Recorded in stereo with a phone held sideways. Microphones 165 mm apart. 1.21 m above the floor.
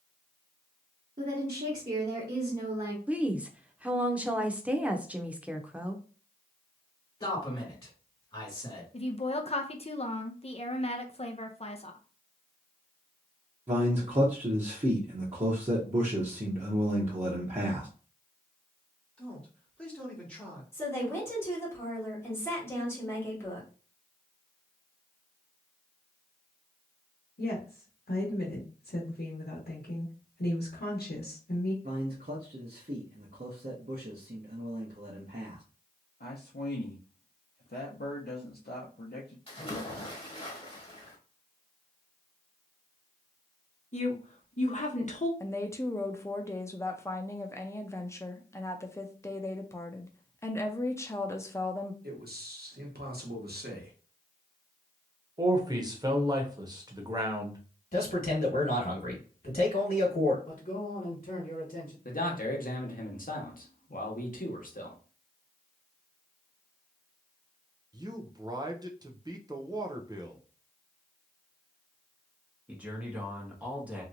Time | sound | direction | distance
1.2 | a woman speaking | 60° right (ahead or behind) | 1.1 m
3.1 | a woman speaking | 10° right (ahead or behind) | 0.6 m
7.2 | a man speaking | 20° left (ahead or behind) | 2 m
8.9 | a woman speaking | 40° left (ahead or behind) | 0.6 m
13.7 | a man speaking | 45° right (ahead or behind) | 0.8 m
19.2 | a man speaking | 5° left (ahead or behind) | 1.7 m
20.7 | a woman speaking | 15° left (ahead or behind) | 1.7 m
27.4 | a woman speaking | 70° left (ahead or behind) | 1.0 m
31.8 | a man speaking | 65° right (ahead or behind) | 0.9 m
36.2 | a man speaking | 75° left (ahead or behind) | 0.7 m
39.5 | a splash | 35° left (ahead or behind) | 1.1 m
43.9 | a woman speaking | 45° left (ahead or behind) | 0.9 m
45.4 | a woman speaking | 15° left (ahead or behind) | 0.5 m
52.0 | a man speaking | 75° right (ahead or behind) | 1.1 m
55.4 | a man speaking | 25° right (ahead or behind) | 0.9 m
57.9 | a man speaking | 60° left (ahead or behind) | 1.2 m
60.5 | a man speaking | 45° left (ahead or behind) | 1.2 m
62.0 | a man speaking | 55° left (ahead or behind) | 1.0 m
67.9 | a man speaking | 25° right (ahead or behind) | 0.6 m
72.7 | a man speaking | 10° right (ahead or behind) | 1.5 m